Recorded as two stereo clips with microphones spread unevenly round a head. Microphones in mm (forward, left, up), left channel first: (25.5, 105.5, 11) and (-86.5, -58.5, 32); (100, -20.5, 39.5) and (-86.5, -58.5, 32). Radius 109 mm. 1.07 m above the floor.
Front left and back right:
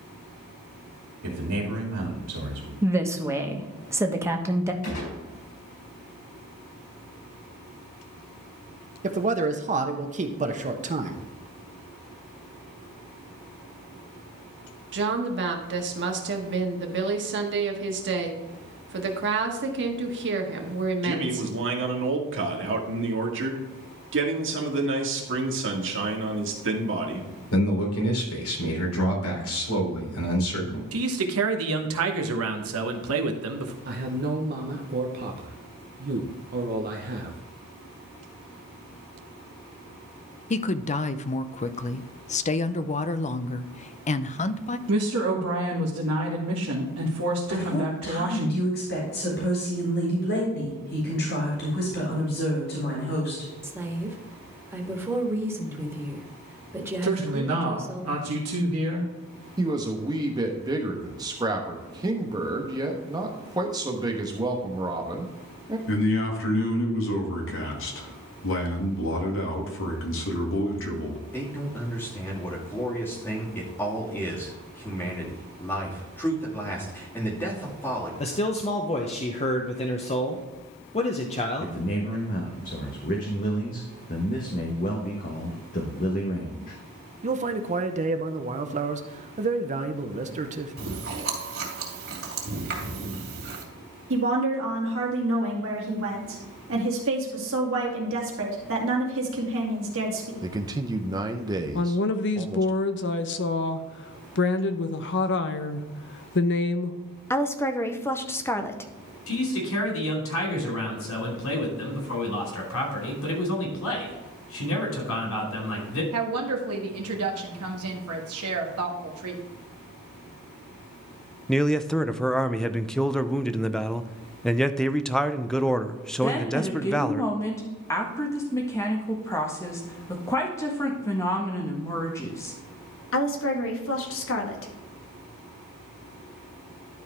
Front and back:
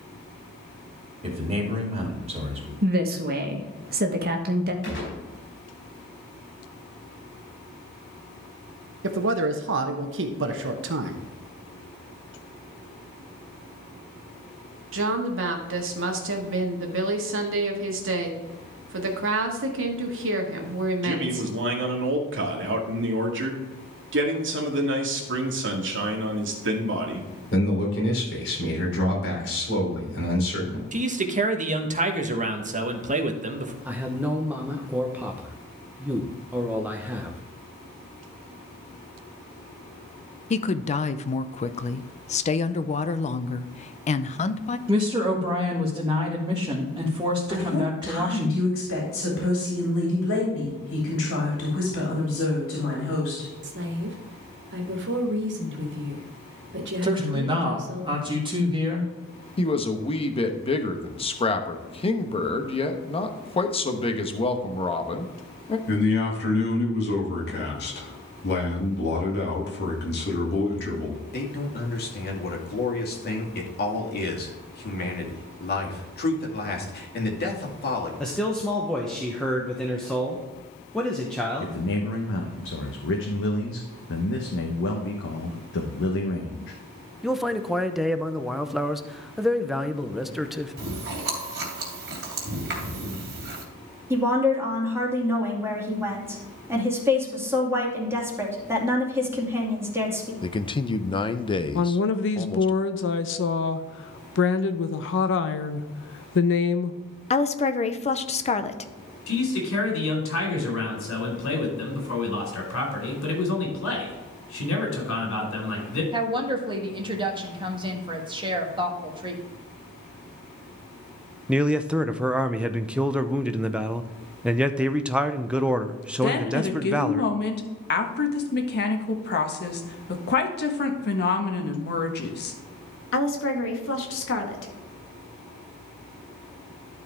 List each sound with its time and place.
1.2 s a man speaking: 110° right, 2.5 m
2.8 s a woman speaking: 155° left, 1.4 m
4.8 s a gunshot: 55° left, 4.5 m
9.0 s a man speaking: straight behind, 1.0 m
14.9 s a woman speaking: 155° right, 1.6 m
21.0 s a man speaking: 150° right, 2.0 m
27.5 s a man speaking: 50° left, 3.5 m
30.9 s a man speaking: 120° right, 1.3 m
33.9 s a man speaking: 90° right, 1.1 m
40.5 s a woman speaking: 45° left, 0.5 m
44.9 s a woman speaking: 100° right, 1.8 m
47.5 s a woman speaking: 20° left, 3.5 m
53.6 s a woman speaking: 155° left, 1.6 m
57.0 s a man speaking: 105° right, 2 m
59.6 s a man speaking: 50° right, 1.1 m
65.9 s a man speaking: 50° left, 2 m
71.3 s a man speaking: 25° right, 2 m
78.2 s a man speaking: 100° left, 0.9 m
81.6 s a man speaking: 10° left, 1.1 m
87.2 s a man speaking: 85° right, 0.8 m
90.8 s chewing: 140° right, 2.5 m
94.1 s a woman speaking: 90° right, 2.5 m
100.4 s a man speaking: 50° right, 0.7 m
101.8 s a woman speaking: 30° left, 0.8 m
107.3 s a woman speaking: straight ahead, 0.7 m
109.3 s a man speaking: 30° left, 4.5 m
116.1 s a woman speaking: 105° right, 1.6 m
121.5 s a man speaking: 125° left, 0.5 m
126.2 s a woman speaking: 20° right, 1.5 m
133.1 s a woman speaking: 35° left, 1.6 m